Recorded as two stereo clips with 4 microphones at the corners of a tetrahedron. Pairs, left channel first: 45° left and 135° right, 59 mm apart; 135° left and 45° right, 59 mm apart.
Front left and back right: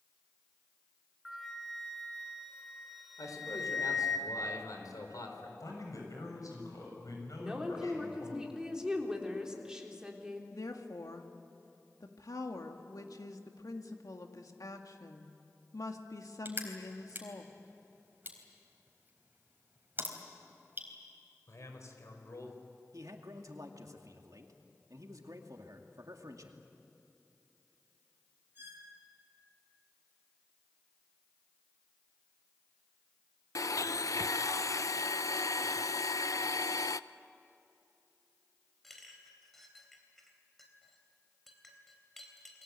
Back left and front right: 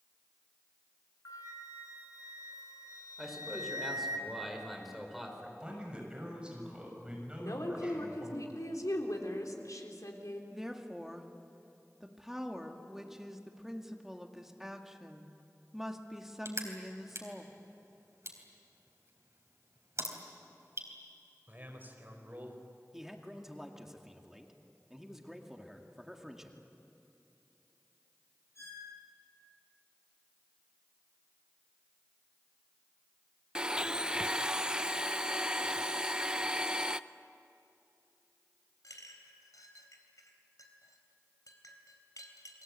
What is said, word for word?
I suppose you're asking why, if I'm so hot for it. Finding that arrows and club made no No one can work as neatly as you, Withers, she said gaily. Therefore, the power, which is the principle of this action, must be something in the soul. I am a scoundrel. He had grown to like Josephine of late, and he was grateful to her for her friendship.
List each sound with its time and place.
1.2 s a flute: 140° left, 2.5 m
3.2 s a man speaking: 45° left, 4.5 m
5.6 s a man speaking: 30° left, 7 m
7.4 s a woman speaking: 145° left, 3.5 m
10.5 s a woman speaking: 40° left, 2 m
16.4 s crushing: 80° right, 3.5 m
21.5 s a man speaking: 10° left, 4 m
22.9 s a man speaking: 130° right, 2.5 m
28.6 s a squeak: 170° left, 5 m
33.5 s a blender: 30° left, 0.5 m
38.8 s a clink: 130° left, 3.5 m